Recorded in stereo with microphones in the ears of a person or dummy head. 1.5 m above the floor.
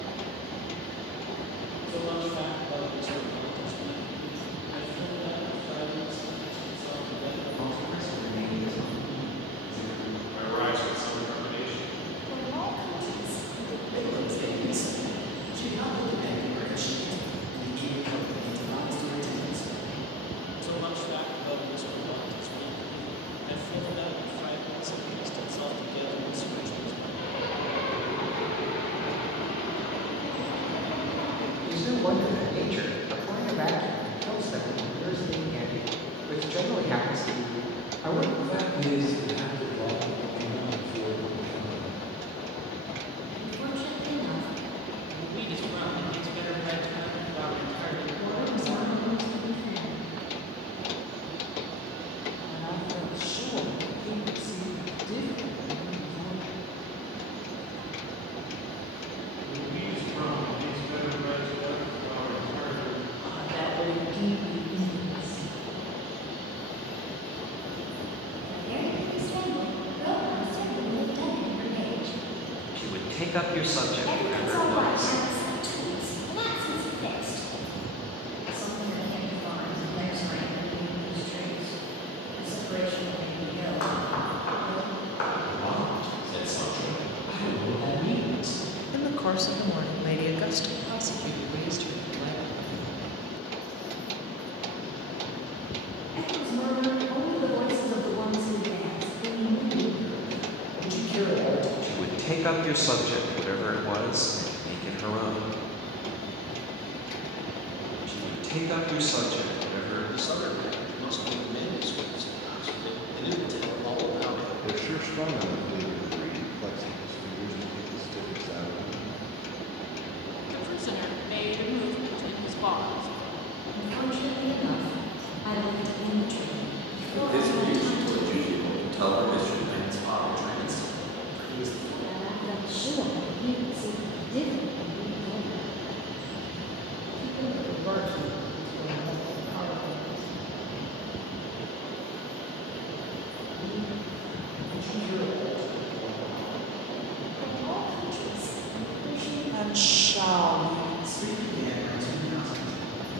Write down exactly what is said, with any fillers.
Wonder that nature, applying a vacuum, tells them where's the candy, which generally happens to be. However, the fact is that after the law cannot afford to become. Unfortunately enough, the wheat is brown and makes better bread to have flour entirely. Water is not going to be thin. And I felt sure that he would see different than before. The wheat is brown and makes better bread to have. Take up your subject wherever it was. That's fixed. Something that can be found in the next night in these trees. The separation between the hill. Wow, that's not true. I don't know what that means. In the course of the morning, Lady Augusta possibly raised her letter. Echoes murmured only the voices of the ones who danced. They knew. Would you care at all? She would take up your subject, whatever it was, and make it her own. She would take up your subject, whatever it was. This other guy must be the manuscripts. They didn't tell all about it. They're sure strong enough to leave it read, flexing his fingers and take the sticks out of them. The prisoner made a movement in his bonds. Unfortunately enough, I lived in the tree. His views were usual to tell her history and his father trains. He was the sure that he would see different than we told him. People with the virtue were more powerful. In all countries, and shall we speak again in two thousand?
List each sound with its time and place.
1.9 s a man speaking: 5° left (ahead or behind), 1.4 m; by 7.4 s 60° right (ahead or behind), 3.5 m
7.5 s a man speaking: 75° left (ahead or behind), 0.9 m
10.4 s a man speaking: 30° left (ahead or behind), 1.0 m
12.3 s a woman speaking: 15° left (ahead or behind), 0.8 m
13.9 s a man speaking: 65° right (ahead or behind), 1.5 m
20.6 s a man speaking: 65° left (ahead or behind), 0.7 m
27.1 s a zipper: 45° left (ahead or behind), 0.9 m
31.6 s a man speaking: 10° right (ahead or behind), 1.1 m
38.4 s a man speaking: 20° left (ahead or behind), 1.5 m
43.4 s a woman speaking: 50° right (ahead or behind), 1.1 m
45.1 s a man speaking: 35° right (ahead or behind), 1.1 m
48.2 s a woman speaking: 60° left (ahead or behind), 0.5 m
52.5 s a woman speaking: 15° left (ahead or behind), 0.8 m
59.4 s a man speaking: 60° right (ahead or behind), 2 m
63.2 s a woman speaking: 10° right (ahead or behind), 1.6 m
68.4 s a woman speaking: 60° right (ahead or behind), 1.6 m
72.8 s a man speaking: 5° left (ahead or behind), 0.8 m
74.1 s a woman speaking: 25° left (ahead or behind), 0.9 m
78.5 s a woman speaking: 30° right (ahead or behind), 1.5 m
83.8 s knocking: 55° left (ahead or behind), 1.7 m
85.5 s a man speaking: 25° left (ahead or behind), 2 m
88.9 s a woman speaking: 70° left (ahead or behind), 0.5 m
90.8 s a woman speaking: 65° right (ahead or behind), 0.8 m
96.2 s a woman speaking: 5° left (ahead or behind), 0.7 m
99.7 s a man speaking: 70° left (ahead or behind), 1.6 m
101.8 s a man speaking: 10° left (ahead or behind), 0.6 m
108.1 s a man speaking: 35° right (ahead or behind), 0.9 m
110.1 s a man speaking: 60° left (ahead or behind), 1.0 m
114.6 s a man speaking: 20° right (ahead or behind), 0.8 m
120.5 s a woman speaking: 75° left (ahead or behind), 0.6 m
123.7 s a woman speaking: 90° left, 1.5 m
127.1 s a man speaking: 65° right (ahead or behind), 1.5 m
129.7 s a man speaking: 85° right, 2 m
132.1 s a woman speaking: centre (ahead or behind), 0.6 m
137.1 s a woman speaking: 35° right (ahead or behind), 0.6 m
143.6 s a man speaking: 30° left (ahead or behind), 1.3 m
147.4 s a woman speaking: 20° right (ahead or behind), 1.4 m
149.5 s a woman speaking: 45° right (ahead or behind), 0.6 m
151.0 s a man speaking: 75° right (ahead or behind), 2 m